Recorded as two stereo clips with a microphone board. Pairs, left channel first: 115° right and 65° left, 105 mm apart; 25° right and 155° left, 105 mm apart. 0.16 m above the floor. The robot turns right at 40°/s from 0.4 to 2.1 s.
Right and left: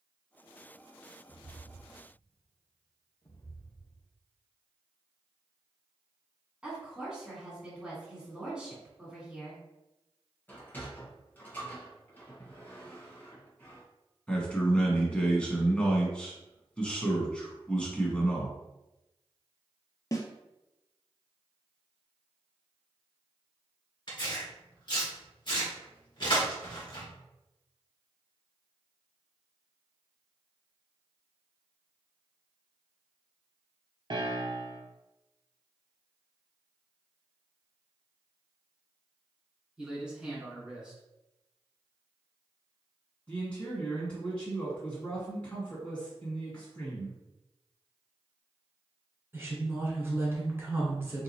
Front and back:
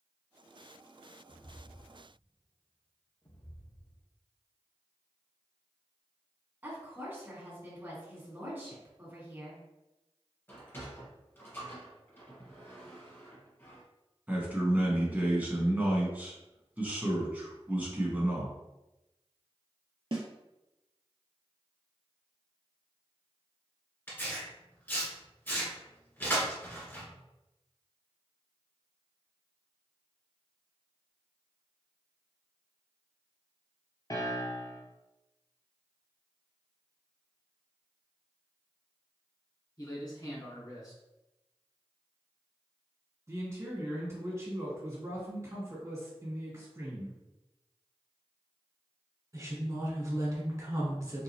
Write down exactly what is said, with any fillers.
Of course her husband was his lordship over here. After many days and nights, the search was given up. He laid his hand on her wrist. The interior into which he looked was rough and comfortless in the extreme. "They should not have let him come," said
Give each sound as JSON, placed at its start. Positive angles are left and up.
{"t": 1.3, "sound": "footsteps", "azimuth_deg": 170, "distance_m": 0.7}
{"t": 6.6, "sound": "a woman speaking", "azimuth_deg": 135, "distance_m": 1.5}
{"t": 10.5, "sound": "a sliding door", "azimuth_deg": -65, "distance_m": 1.4}
{"t": 14.3, "sound": "a man speaking", "azimuth_deg": -165, "distance_m": 1.0}
{"t": 20.1, "sound": "a snare drum", "azimuth_deg": -170, "distance_m": 0.7}
{"t": 24.1, "sound": "tearing paper", "azimuth_deg": -90, "distance_m": 1.7}
{"t": 34.1, "sound": "a piano", "azimuth_deg": 30, "distance_m": 0.8}
{"t": 39.8, "sound": "a man speaking", "azimuth_deg": -10, "distance_m": 1.5}
{"t": 43.3, "sound": "a man speaking", "azimuth_deg": 180, "distance_m": 1.8}
{"t": 49.3, "sound": "a woman speaking", "azimuth_deg": 120, "distance_m": 1.3}